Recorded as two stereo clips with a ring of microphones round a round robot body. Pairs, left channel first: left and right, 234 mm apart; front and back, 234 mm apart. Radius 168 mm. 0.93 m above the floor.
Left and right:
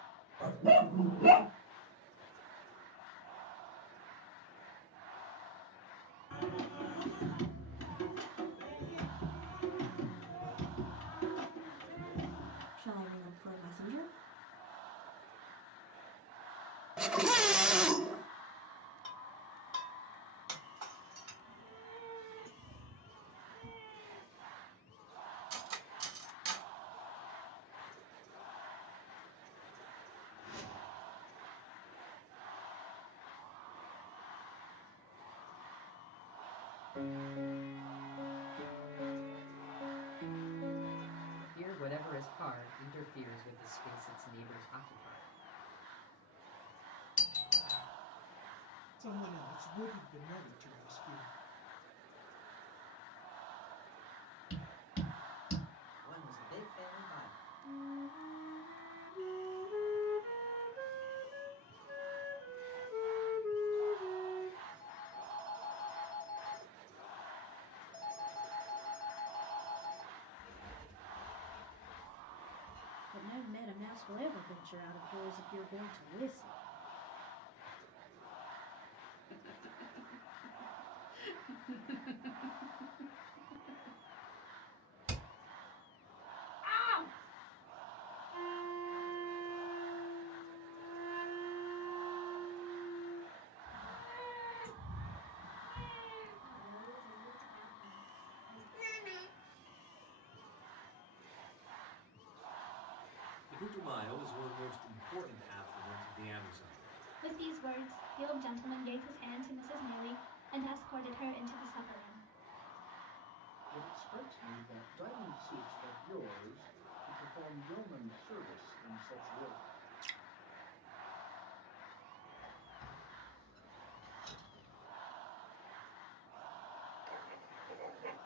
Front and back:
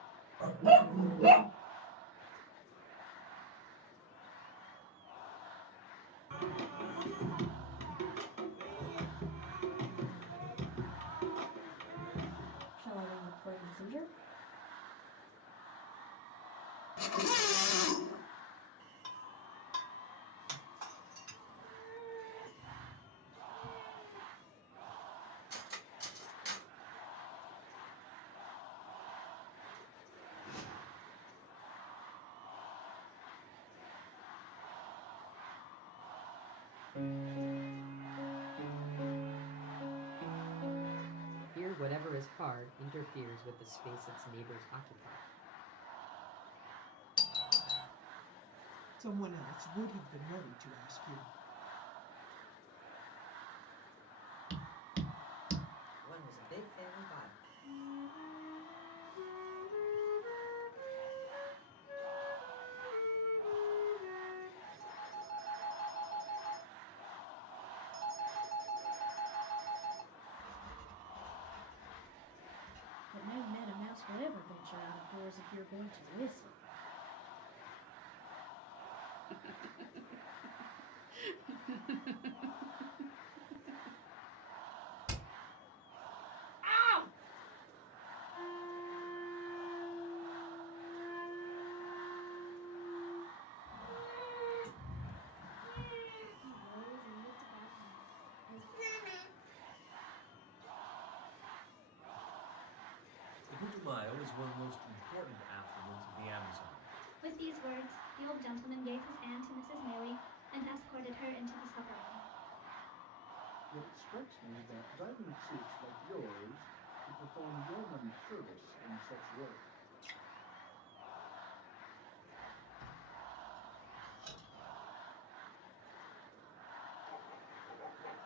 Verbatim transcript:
Shall I ring up for a messenger? Here, whatever is hard interferes with the space its neighbors occupy. Someone else would have been ready to ask you. One was a big family Bible. But no Meadow Mouse will ever venture out of doors if you're going to whistle. Ow! He rose and looked about him. And Mama! The Putumayo is one of the most important affluents of the Amazon. With these words, the old gentleman gave his hand to Missus Neely and escorted her into the supper room. It strikes me that diving suits like yours could perform yeoman service in such work.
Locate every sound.
0.4 s a dog barking: straight behind, 1.6 m; by 1.5 s 120° left, 1.5 m
6.3 s singing: 120° left, 1.6 m
12.8 s a woman speaking: 100° right, 1.2 m
17.0 s a scream: 5° right, 0.6 m
19.0 s breaking glass: 140° right, 1.4 m
21.4 s a cat meowing: 100° right, 1.2 m
25.5 s cutlery clinking: 120° right, 0.7 m
30.3 s a whoosh: 145° right, 1.0 m
37.0 s a piano: 150° right, 0.6 m
41.5 s a man speaking: 125° left, 0.7 m
47.2 s a doorbell: 60° left, 0.7 m
49.0 s a woman speaking: 110° left, 1.1 m
54.5 s tapping: 145° left, 1.1 m
56.0 s a man speaking: 155° right, 2.5 m
57.6 s a flute: 165° right, 2 m
64.6 s a phone ringing: 170° left, 1.3 m
70.4 s writing: 125° left, 1.2 m
73.1 s a woman speaking: 140° right, 0.5 m
79.3 s laughter: 135° left, 0.6 m
85.1 s hammering: 120° right, 2 m
86.6 s a shout: 120° left, 0.7 m
88.3 s a flute: 80° right, 0.6 m
93.7 s a cat meowing: 165° right, 2.5 m
96.4 s a woman speaking: 160° right, 1.6 m
98.7 s a child speaking: 155° right, 1.3 m
103.5 s a man speaking: straight behind, 1.2 m
107.2 s a woman speaking: 125° right, 1.9 m
113.7 s a man speaking: 140° right, 1.8 m
120.0 s dripping: 95° right, 0.5 m
122.4 s a squeak: 175° left, 1.9 m
127.1 s writing: 65° right, 0.7 m